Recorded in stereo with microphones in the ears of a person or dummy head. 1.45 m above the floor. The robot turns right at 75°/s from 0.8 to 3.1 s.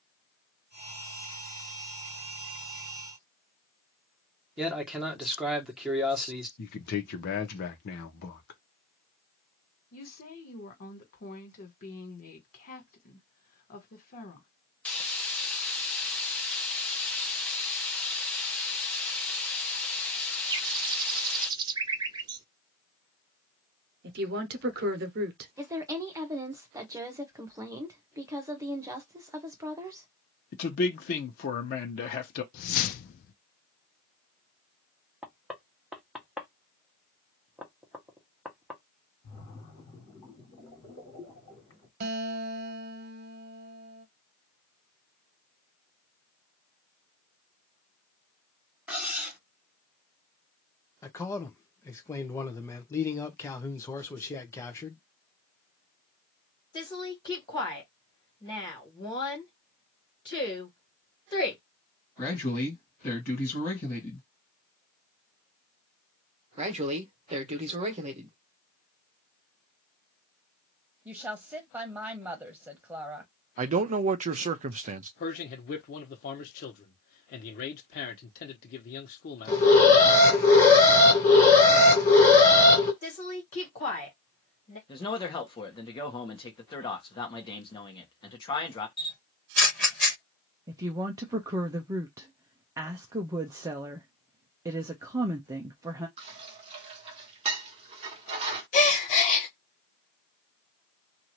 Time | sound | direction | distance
4.6 | a man speaking | 5° right (ahead or behind) | 1.3 m
6.6 | a man speaking | 60° left (ahead or behind) | 1.0 m
9.9 | a woman speaking | 50° left (ahead or behind) | 1.8 m
14.8 | frying | 10° left (ahead or behind) | 0.8 m
20.5 | a bird | 25° right (ahead or behind) | 0.5 m
24.0 | a woman speaking | 60° right (ahead or behind) | 0.8 m
25.6 | a woman speaking | 20° right (ahead or behind) | 1.0 m
30.5 | a man speaking | 55° left (ahead or behind) | 0.7 m
32.5 | a whoosh | 55° left (ahead or behind) | 0.5 m
35.2 | knocking | 5° right (ahead or behind) | 1.2 m
39.2 | a splash | 35° left (ahead or behind) | 1.9 m
42.0 | a guitar | 55° right (ahead or behind) | 1.1 m
48.9 | cutlery clinking | 10° right (ahead or behind) | 1.3 m
51.0 | a man speaking | 10° left (ahead or behind) | 0.7 m
56.7 | a woman speaking | 25° left (ahead or behind) | 1.5 m
62.2 | a man speaking | 45° left (ahead or behind) | 2.0 m
66.6 | a man speaking | 40° right (ahead or behind) | 0.9 m
71.0 | a woman speaking | 10° right (ahead or behind) | 0.8 m
73.6 | a man speaking | 45° right (ahead or behind) | 0.5 m
75.2 | a man speaking | 55° left (ahead or behind) | 0.9 m
79.5 | an alarm | 45° left (ahead or behind) | 2.0 m
83.0 | a woman speaking | 45° left (ahead or behind) | 1.7 m
84.9 | a man speaking | 25° left (ahead or behind) | 1.1 m
89.0 | a camera shutter | 5° left (ahead or behind) | 1.5 m
90.7 | a woman speaking | 20° right (ahead or behind) | 0.5 m
96.2 | dishes clattering | 35° right (ahead or behind) | 0.8 m
98.7 | a gasp | 40° left (ahead or behind) | 0.9 m